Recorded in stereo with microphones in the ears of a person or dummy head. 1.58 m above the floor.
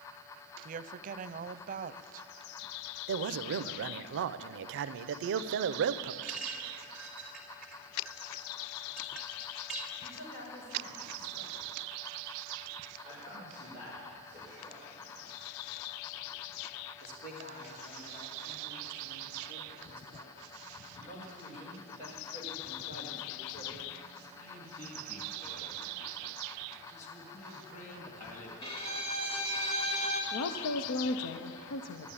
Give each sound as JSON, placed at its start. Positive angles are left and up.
{"t": 0.7, "sound": "a woman speaking", "side_deg": -45, "distance_m": 0.6}
{"t": 3.1, "sound": "a man speaking", "side_deg": -70, "distance_m": 0.6}
{"t": 6.2, "sound": "a clink", "side_deg": -5, "distance_m": 1.9}
{"t": 10.0, "sound": "a woman speaking", "side_deg": 45, "distance_m": 6.0}
{"t": 13.0, "sound": "a man speaking", "side_deg": 45, "distance_m": 5.0}
{"t": 17.0, "sound": "a man speaking", "side_deg": 40, "distance_m": 3.0}
{"t": 20.9, "sound": "a man speaking", "side_deg": 35, "distance_m": 5.5}
{"t": 24.4, "sound": "a man speaking", "side_deg": 40, "distance_m": 3.0}
{"t": 28.6, "sound": "a violin", "side_deg": 25, "distance_m": 1.3}
{"t": 30.3, "sound": "a woman speaking", "side_deg": 85, "distance_m": 0.7}